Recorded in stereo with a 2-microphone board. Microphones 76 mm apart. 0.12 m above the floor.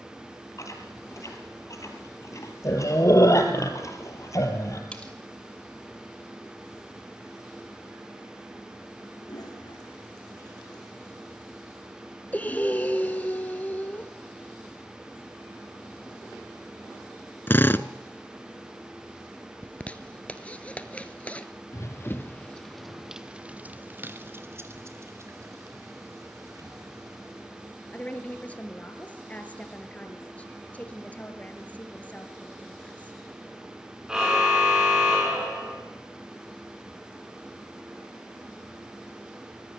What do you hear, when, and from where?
0.6 s chewing: 45° left (ahead or behind), 3 m
4.9 s cutlery clinking: 15° left (ahead or behind), 2.5 m
9.2 s a toilet flushing: 55° left (ahead or behind), 5.5 m
12.3 s breathing: 20° left (ahead or behind), 1.3 m
17.5 s a drill: 30° left (ahead or behind), 0.8 m
19.6 s a zipper: 20° left (ahead or behind), 1.1 m
21.7 s running footsteps: 40° left (ahead or behind), 0.9 m; by 27.4 s 50° right (ahead or behind), 3.5 m
27.9 s a woman speaking: 20° left (ahead or behind), 2 m
34.1 s a car horn: 10° right (ahead or behind), 7 m